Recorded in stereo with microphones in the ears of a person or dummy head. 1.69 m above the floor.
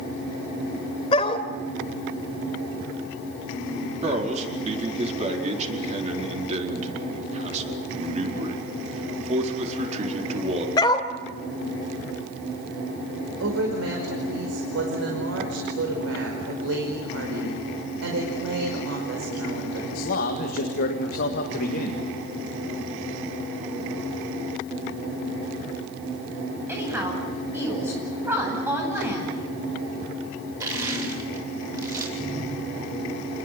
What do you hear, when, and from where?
1.1 s a dog barking: 30° left (ahead or behind), 2.5 m
4.0 s a man speaking: 45° right (ahead or behind), 4.5 m
10.8 s a dog barking: 20° left (ahead or behind), 2.5 m
13.4 s a woman speaking: 80° right, 5 m
19.9 s a man speaking: 60° left (ahead or behind), 1.9 m
26.7 s a woman speaking: 5° right (ahead or behind), 9.5 m
30.6 s crushing: 25° right (ahead or behind), 7 m
32.2 s an explosion: 30° right (ahead or behind), 4.5 m